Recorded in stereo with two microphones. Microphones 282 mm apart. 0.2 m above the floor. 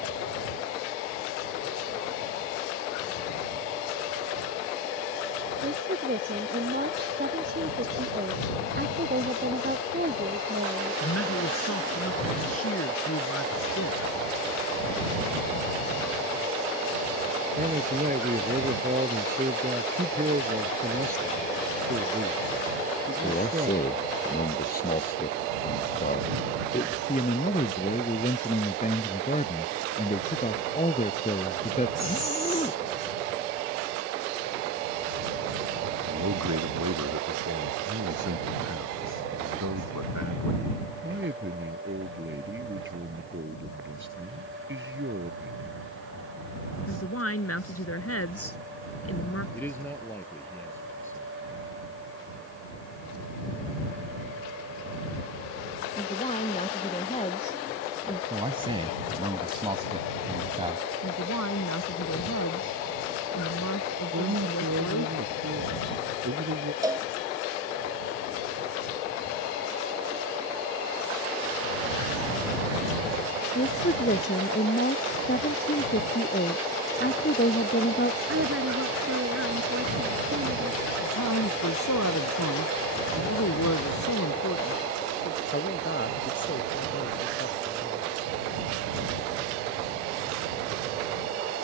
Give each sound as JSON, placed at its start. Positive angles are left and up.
{"t": 5.6, "sound": "a woman speaking", "side_deg": -35}
{"t": 11.0, "sound": "a man speaking", "side_deg": 60}
{"t": 17.6, "sound": "a man speaking", "side_deg": -30}
{"t": 23.2, "sound": "a man speaking", "side_deg": 30}
{"t": 27.1, "sound": "a man speaking", "side_deg": 25}
{"t": 32.0, "sound": "a zipper", "side_deg": 20}
{"t": 36.1, "sound": "a man speaking", "side_deg": -75}
{"t": 41.0, "sound": "a man speaking", "side_deg": -45}
{"t": 46.9, "sound": "a woman speaking", "side_deg": 55}
{"t": 49.5, "sound": "a man speaking", "side_deg": 5}
{"t": 56.0, "sound": "a woman speaking", "side_deg": 20}
{"t": 58.3, "sound": "a man speaking", "side_deg": -20}
{"t": 61.0, "sound": "a woman speaking", "side_deg": 70}
{"t": 64.1, "sound": "a woman speaking", "side_deg": -70}
{"t": 66.8, "sound": "a cowbell", "side_deg": -10}
{"t": 73.5, "sound": "a woman speaking", "side_deg": 40}
{"t": 78.3, "sound": "a woman speaking", "side_deg": -50}
{"t": 81.0, "sound": "a man speaking", "side_deg": 75}
{"t": 85.5, "sound": "a man speaking", "side_deg": 40}